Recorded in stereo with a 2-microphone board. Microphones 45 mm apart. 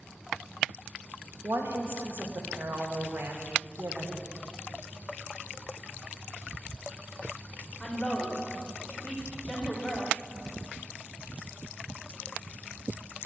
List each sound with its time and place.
1.4 s a woman speaking: 65° right (ahead or behind), 1.0 m
7.8 s a woman speaking: 30° left (ahead or behind), 2 m